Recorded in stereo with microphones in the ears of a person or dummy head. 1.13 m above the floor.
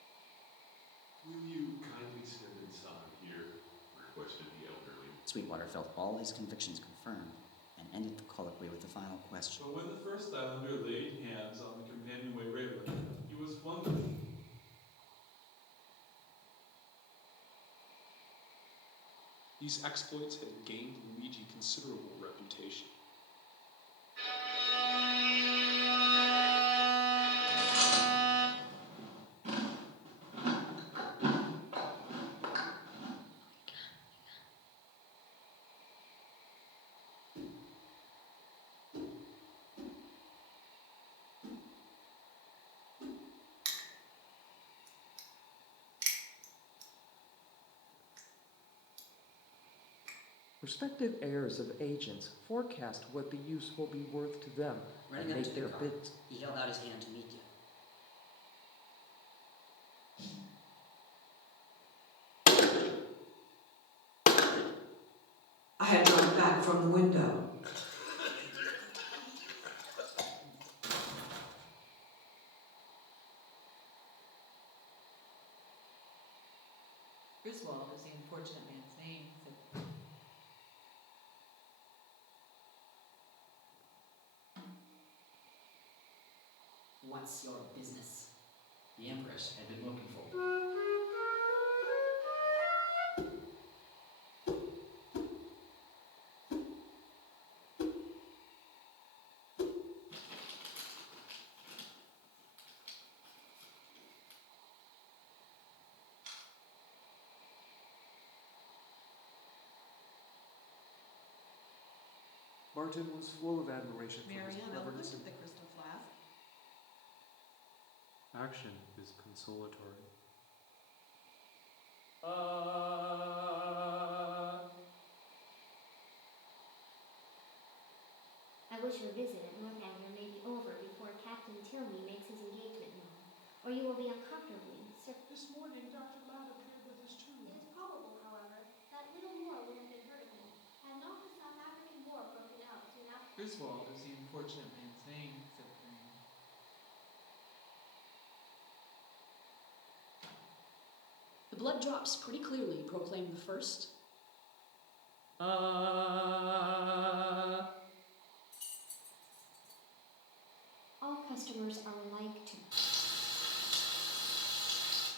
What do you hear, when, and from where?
1.2 s a man speaking: 45° right (ahead or behind), 3 m; by 5.2 s 15° left (ahead or behind), 1.0 m
5.3 s a man speaking: 25° left (ahead or behind), 0.5 m
9.6 s a man speaking: 25° right (ahead or behind), 3.5 m
12.9 s a thud: 10° right (ahead or behind), 0.9 m
19.6 s a man speaking: 30° left (ahead or behind), 0.9 m
24.2 s a violin: 80° right, 3 m
27.5 s chewing: 35° right (ahead or behind), 1.3 m
33.4 s whispering: 30° left (ahead or behind), 0.8 m
37.4 s a whoosh: 50° right (ahead or behind), 4 m
43.6 s crushing: 60° right (ahead or behind), 1.4 m
50.6 s a woman speaking: 10° left (ahead or behind), 0.5 m
55.1 s a man speaking: 40° left (ahead or behind), 2.5 m
60.2 s a snare drum: 20° left (ahead or behind), 2.5 m
62.5 s a gunshot: 40° left (ahead or behind), 0.6 m
65.8 s a woman speaking: 80° right, 3 m
67.6 s a cough: 55° left (ahead or behind), 0.7 m
70.8 s an explosion: 55° right (ahead or behind), 0.7 m
77.4 s a woman speaking: 55° right (ahead or behind), 1.0 m
79.7 s a whoosh: 15° left (ahead or behind), 0.5 m
84.6 s a snare drum: 50° right (ahead or behind), 2.5 m
87.0 s a man speaking: 60° right (ahead or behind), 1.7 m
89.0 s a man speaking: 5° right (ahead or behind), 3 m
90.3 s a flute: 75° right (ahead or behind), 2.5 m
93.2 s a whoosh: 60° left (ahead or behind), 1.0 m
100.1 s crumpling: 10° right (ahead or behind), 2.5 m
106.2 s a camera shutter: 45° right (ahead or behind), 2 m
112.7 s a man speaking: 15° left (ahead or behind), 0.8 m
114.2 s a woman speaking: 50° left (ahead or behind), 1.5 m
118.3 s a man speaking: 70° left (ahead or behind), 0.5 m
122.2 s singing: 15° left (ahead or behind), 1.2 m
128.7 s a woman speaking: 35° right (ahead or behind), 0.9 m
135.3 s a woman speaking: 20° right (ahead or behind), 1.9 m
137.4 s a woman speaking: 50° right (ahead or behind), 3 m
143.4 s a woman speaking: 5° left (ahead or behind), 1.1 m
150.2 s a microwave: 45° right (ahead or behind), 2 m
151.5 s a woman speaking: 25° left (ahead or behind), 1.1 m
155.4 s singing: 65° right (ahead or behind), 0.6 m
158.5 s keys jangling: 5° left (ahead or behind), 3.5 m
161.0 s a woman speaking: 35° right (ahead or behind), 1.1 m
162.7 s frying: 15° right (ahead or behind), 1.9 m